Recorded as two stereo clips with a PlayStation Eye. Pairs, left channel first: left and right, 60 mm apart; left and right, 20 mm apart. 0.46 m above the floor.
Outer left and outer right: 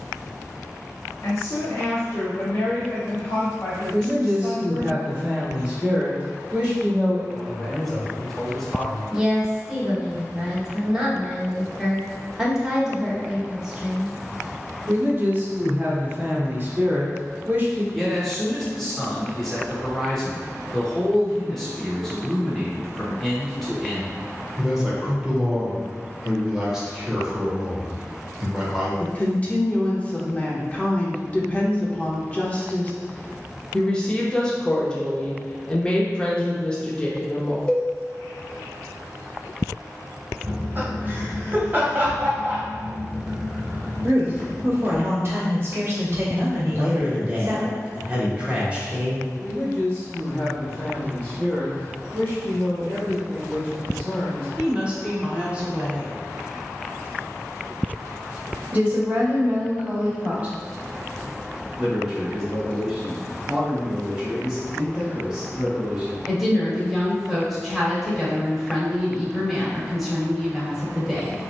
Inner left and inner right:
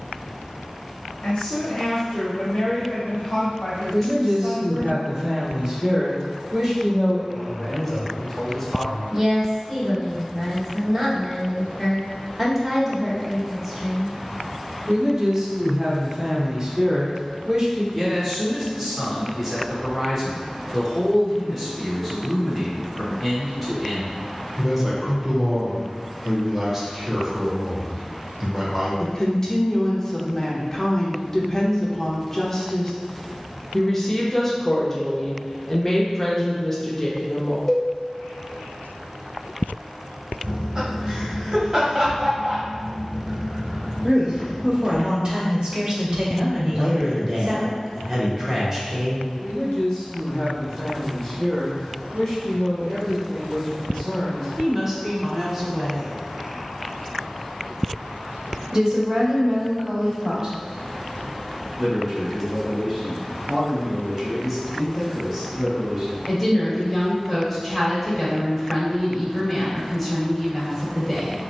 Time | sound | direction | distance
1.2 | a woman speaking | 50° left (ahead or behind) | 1.3 m
3.9 | a man speaking | 20° right (ahead or behind) | 1.8 m
7.3 | a man speaking | 5° left (ahead or behind) | 1.1 m
9.1 | a woman speaking | 10° right (ahead or behind) | 0.9 m
14.9 | a man speaking | 35° right (ahead or behind) | 0.8 m
17.9 | a man speaking | 5° left (ahead or behind) | 1.1 m
24.6 | a man speaking | 10° right (ahead or behind) | 1.1 m
29.0 | a woman speaking | 25° left (ahead or behind) | 0.7 m
33.7 | a woman speaking | 15° left (ahead or behind) | 0.7 m
37.7 | a cowbell | 15° left (ahead or behind) | 0.7 m
40.4 | laughter | 30° right (ahead or behind) | 1.5 m
44.0 | a woman speaking | 45° right (ahead or behind) | 1.4 m
46.7 | a man speaking | 20° right (ahead or behind) | 1.0 m
49.4 | a man speaking | 30° left (ahead or behind) | 1.9 m
54.6 | a woman speaking | 20° right (ahead or behind) | 1.0 m
58.7 | a woman speaking | 25° right (ahead or behind) | 1.1 m
61.8 | a man speaking | 20° right (ahead or behind) | 1.9 m
66.3 | a woman speaking | centre (ahead or behind) | 1.3 m